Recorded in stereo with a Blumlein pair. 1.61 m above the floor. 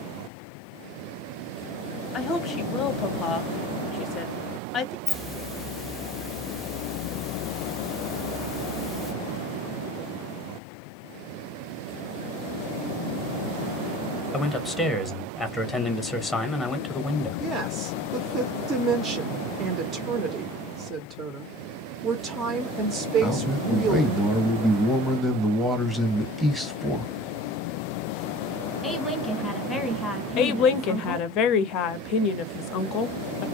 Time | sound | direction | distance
2.1 | a woman speaking | 25° left | 0.7 m
5.1 | a hiss | 10° right | 0.6 m
14.3 | a man speaking | 5° left | 0.8 m
17.4 | a woman speaking | 25° right | 0.6 m
23.2 | a man speaking | straight ahead | 0.9 m
28.8 | a woman speaking | 10° left | 1.0 m
30.4 | a woman speaking | 35° left | 0.5 m